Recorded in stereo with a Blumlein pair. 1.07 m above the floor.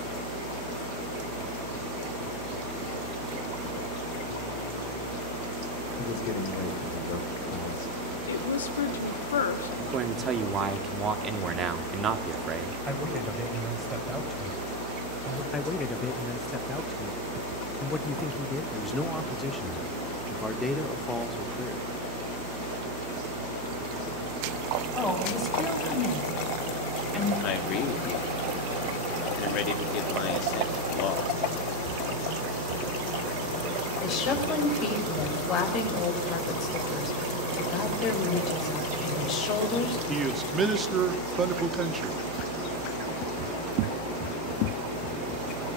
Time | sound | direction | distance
6.0 | a man speaking | 45° left | 4 m
8.3 | a woman speaking | 65° left | 2.5 m
9.8 | a man speaking | 25° right | 2.5 m
12.8 | a man speaking | 5° right | 6 m
15.5 | a man speaking | 20° left | 1.0 m
18.7 | a man speaking | 10° left | 2.5 m
24.9 | a woman speaking | 20° left | 6.5 m
27.4 | a man speaking | 40° left | 3 m
34.0 | a woman speaking | 35° left | 5.5 m
40.1 | a man speaking | 20° right | 2.5 m